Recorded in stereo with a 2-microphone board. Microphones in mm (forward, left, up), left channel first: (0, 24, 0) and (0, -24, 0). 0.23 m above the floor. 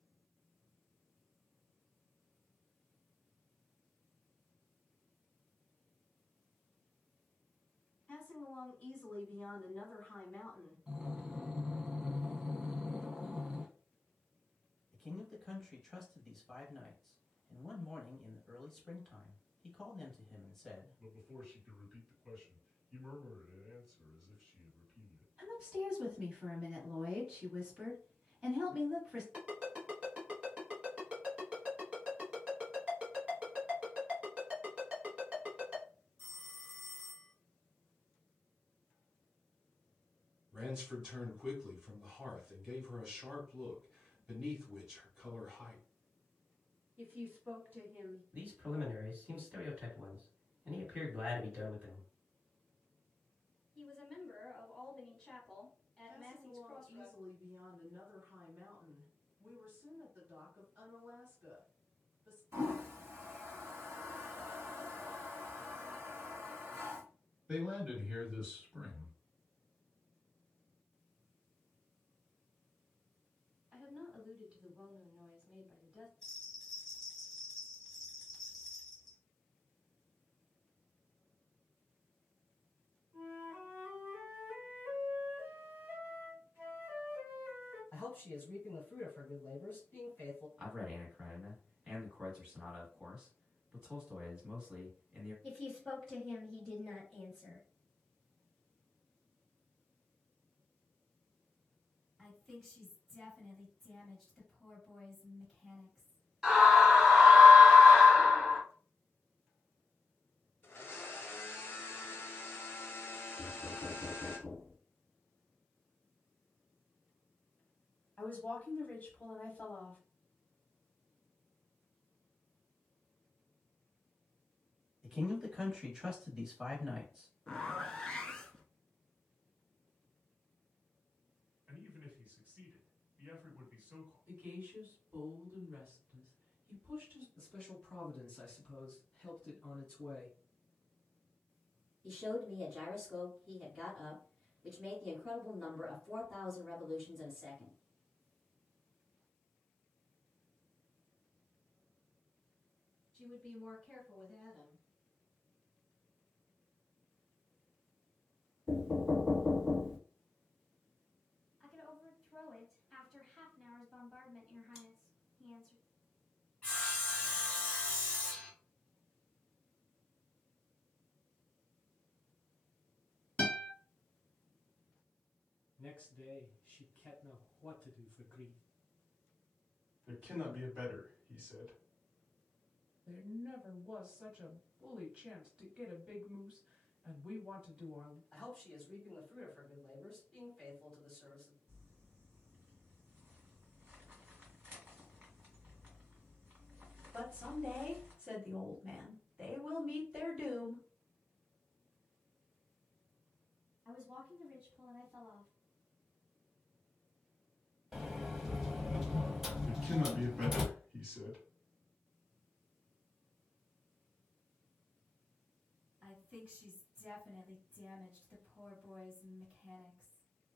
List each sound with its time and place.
8.1 s a woman speaking: 20° left (ahead or behind), 1.4 m
10.9 s breathing: 15° right (ahead or behind), 0.6 m
14.9 s a man speaking: 5° left (ahead or behind), 1.0 m
21.0 s a man speaking: 5° right (ahead or behind), 1.9 m
25.4 s a woman speaking: 20° right (ahead or behind), 1.4 m
29.3 s a ringtone: 25° right (ahead or behind), 1.4 m
36.2 s a phone ringing: 10° left (ahead or behind), 1.6 m
40.5 s a man speaking: 15° right (ahead or behind), 1.5 m
47.0 s a woman speaking: 40° right (ahead or behind), 1.2 m
48.3 s a man speaking: 35° right (ahead or behind), 1.4 m
53.8 s a woman speaking: 10° left (ahead or behind), 1.4 m
56.1 s a woman speaking: 40° right (ahead or behind), 1.2 m
62.5 s a toilet flushing: 60° right (ahead or behind), 1.2 m
67.5 s a man speaking: 20° right (ahead or behind), 0.9 m
73.7 s a woman speaking: 25° right (ahead or behind), 1.4 m
76.2 s a bell: 10° left (ahead or behind), 1.0 m
83.1 s a flute: 40° right (ahead or behind), 1.4 m
87.9 s a man speaking: 45° left (ahead or behind), 1.5 m
90.6 s a man speaking: 15° right (ahead or behind), 1.6 m
95.4 s a woman speaking: 5° left (ahead or behind), 1.0 m
102.2 s a woman speaking: 5° left (ahead or behind), 1.2 m
106.4 s a scream: 10° right (ahead or behind), 1.3 m
110.6 s a blender: 55° left (ahead or behind), 0.9 m
113.4 s knocking: 55° right (ahead or behind), 1.7 m
118.2 s a woman speaking: 35° left (ahead or behind), 1.1 m
125.0 s a man speaking: 10° right (ahead or behind), 1.0 m
127.5 s a zipper: 20° left (ahead or behind), 0.5 m
131.7 s a man speaking: 30° right (ahead or behind), 1.6 m
134.3 s a woman speaking: 30° right (ahead or behind), 1.8 m
137.4 s a man speaking: 15° left (ahead or behind), 1.9 m
142.0 s a woman speaking: 10° left (ahead or behind), 1.6 m
153.1 s a woman speaking: 15° left (ahead or behind), 1.5 m
158.7 s knocking: 5° right (ahead or behind), 1.1 m
161.6 s a woman speaking: centre (ahead or behind), 1.2 m
164.8 s chewing: 5° right (ahead or behind), 0.9 m
166.6 s sawing: 25° left (ahead or behind), 1.2 m
173.4 s a guitar: 25° left (ahead or behind), 1.3 m
175.8 s a man speaking: 25° left (ahead or behind), 1.5 m
180.1 s a man speaking: 25° right (ahead or behind), 1.8 m
183.1 s a woman speaking: 20° right (ahead or behind), 1.0 m
188.3 s a man speaking: 10° left (ahead or behind), 1.5 m
191.7 s crumpling: 40° right (ahead or behind), 2 m
197.1 s a woman speaking: 25° right (ahead or behind), 1.2 m
203.8 s a woman speaking: 25° right (ahead or behind), 1.8 m
207.9 s a sliding door: 5° right (ahead or behind), 0.6 m
209.7 s a man speaking: 15° right (ahead or behind), 1.8 m
216.0 s a woman speaking: 30° right (ahead or behind), 1.4 m